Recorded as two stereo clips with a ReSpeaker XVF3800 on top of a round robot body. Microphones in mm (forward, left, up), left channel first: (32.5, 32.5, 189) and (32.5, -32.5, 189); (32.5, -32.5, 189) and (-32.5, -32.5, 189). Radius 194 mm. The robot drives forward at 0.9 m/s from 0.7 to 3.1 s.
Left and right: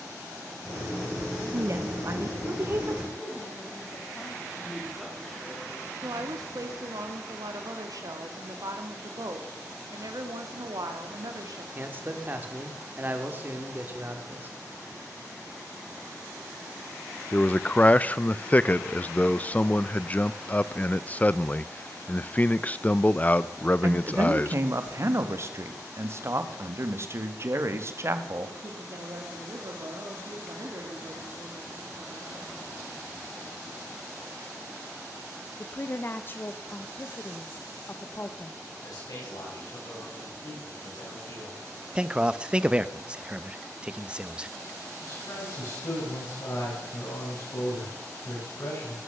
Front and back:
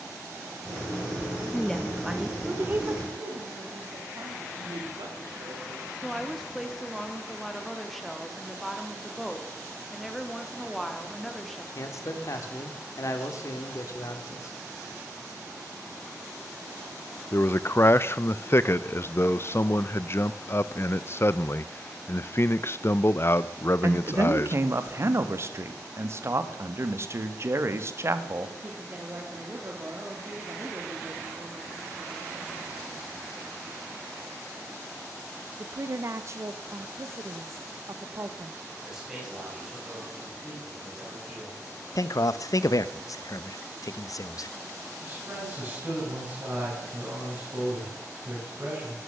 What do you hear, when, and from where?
1.5 s a woman speaking: 70° right, 1.3 m; by 3.0 s 140° right, 1.6 m
3.1 s a woman speaking: 150° left, 2.5 m
4.6 s a woman speaking: 175° left, 2.5 m
6.0 s a woman speaking: 90° right, 2.5 m
11.8 s a man speaking: 35° right, 2.5 m
17.3 s a man speaking: 30° left, 0.7 m
23.8 s a man speaking: 135° right, 1.3 m
28.6 s a woman speaking: 125° right, 2.5 m
35.6 s a woman speaking: 140° left, 1.0 m
38.8 s a man speaking: 100° left, 7.5 m
42.0 s a man speaking: 20° right, 0.8 m
45.0 s a man speaking: 115° left, 7.5 m